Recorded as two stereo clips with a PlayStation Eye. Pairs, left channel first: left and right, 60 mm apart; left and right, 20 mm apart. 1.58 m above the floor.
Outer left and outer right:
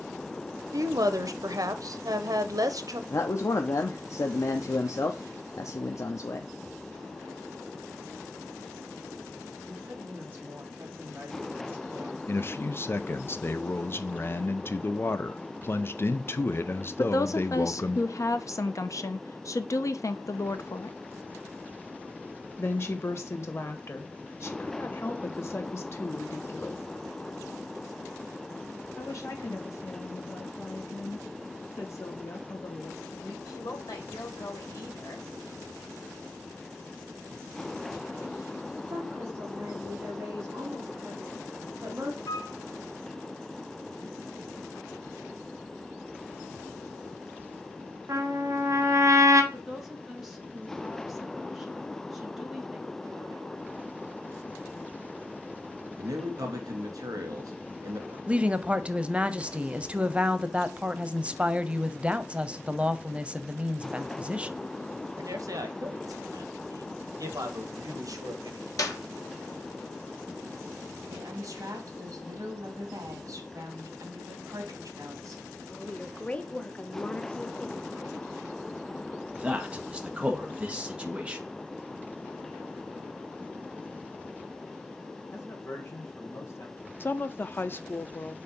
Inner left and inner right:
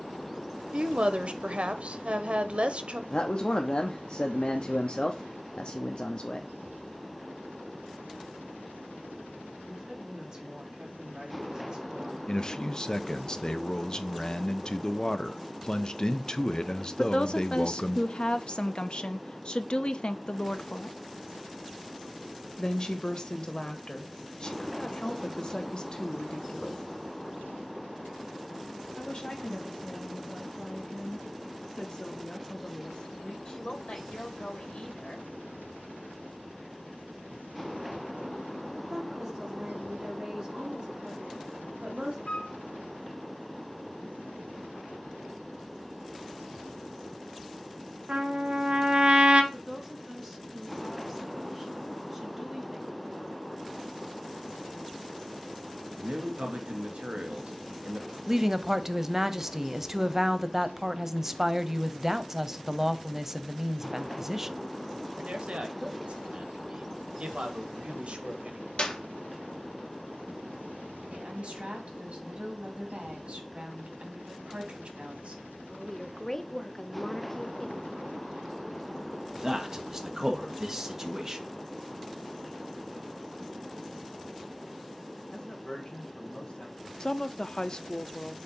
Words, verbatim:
Few mothers, perhaps, have had less trouble. That was one of them, said the man to himself, as he went on his way. In a few seconds they rose and ran into the water, plunged into it as though those they welcomed... Those who have some gumption should duly thank the Lord for it. Then she burst into laughter. She could not help it, the sight was too ridiculous. I wish I could never stay on the side again, said Sylvia, a little sleepy. She won't let Gil go either. Some crystal men either raise only because, but most... Those of us who have some should duly think. Newly published in materials. Leaving a part to His Majesty is to avow that that part has inspired you with doubts as to the lawfulness of the means of acquisition. I dare say I could, if I were really sure of it. They unstrapped those little leather bags round under the cartridge belts. Oh, your great work on the monarchy of England. That is the core of this situation. Some of the high school girls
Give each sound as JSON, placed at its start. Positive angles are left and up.
{"t": 0.7, "sound": "a woman speaking", "side_deg": -75, "distance_m": 0.9}
{"t": 3.1, "sound": "a man speaking", "side_deg": 55, "distance_m": 0.6}
{"t": 9.7, "sound": "a woman speaking", "side_deg": -30, "distance_m": 4.0}
{"t": 12.3, "sound": "a man speaking", "side_deg": 40, "distance_m": 0.6}
{"t": 17.0, "sound": "a woman speaking", "side_deg": 60, "distance_m": 0.7}
{"t": 22.6, "sound": "a woman speaking", "side_deg": 45, "distance_m": 1.5}
{"t": 29.0, "sound": "a woman speaking", "side_deg": 55, "distance_m": 2.5}
{"t": 33.5, "sound": "a woman speaking", "side_deg": 65, "distance_m": 3.5}
{"t": 38.9, "sound": "a woman speaking", "side_deg": -45, "distance_m": 2.5}
{"t": 42.3, "sound": "a flute", "side_deg": 70, "distance_m": 0.7}
{"t": 48.1, "sound": "a trumpet", "side_deg": -60, "distance_m": 1.1}
{"t": 49.5, "sound": "a woman speaking", "side_deg": -5, "distance_m": 2.5}
{"t": 56.0, "sound": "a man speaking", "side_deg": -75, "distance_m": 2.5}
{"t": 58.3, "sound": "a woman speaking", "side_deg": -20, "distance_m": 0.7}
{"t": 65.2, "sound": "a man speaking", "side_deg": -70, "distance_m": 1.6}
{"t": 68.8, "sound": "a clap", "side_deg": 70, "distance_m": 1.5}
{"t": 71.1, "sound": "a woman speaking", "side_deg": -65, "distance_m": 3.0}
{"t": 75.7, "sound": "a woman speaking", "side_deg": 20, "distance_m": 0.8}
{"t": 79.4, "sound": "a man speaking", "side_deg": -20, "distance_m": 1.5}
{"t": 85.3, "sound": "a man speaking", "side_deg": 45, "distance_m": 1.9}
{"t": 87.0, "sound": "a woman speaking", "side_deg": 35, "distance_m": 0.6}